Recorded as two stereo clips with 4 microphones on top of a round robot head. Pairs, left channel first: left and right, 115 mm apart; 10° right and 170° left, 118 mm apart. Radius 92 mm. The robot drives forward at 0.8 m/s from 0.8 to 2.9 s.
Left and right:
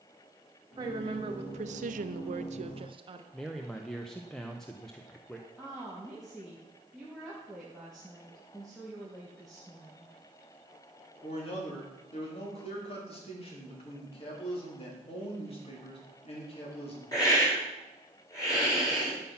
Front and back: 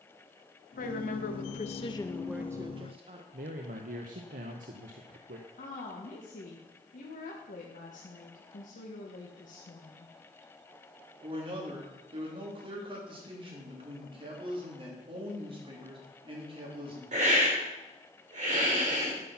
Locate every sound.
0.8 s a woman speaking: 25° right, 1.2 m; by 3.2 s 135° right, 0.8 m
3.3 s a man speaking: 175° left, 0.8 m
5.6 s a woman speaking: straight ahead, 1.5 m
11.2 s a man speaking: 125° left, 3.5 m
17.1 s a hiss: 150° left, 7 m